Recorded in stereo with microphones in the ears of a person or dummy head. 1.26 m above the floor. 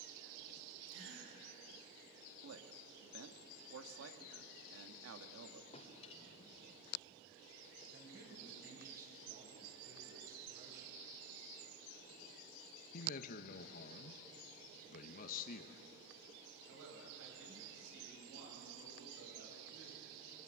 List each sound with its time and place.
0.9 s a gasp: 80° right, 8 m
2.4 s a man speaking: 80° right, 1.8 m
5.7 s a drawer: 30° left (ahead or behind), 2 m
7.9 s a man speaking: 55° right (ahead or behind), 7 m
12.9 s a man speaking: 45° left (ahead or behind), 1.2 m
16.7 s a man speaking: 80° right, 9 m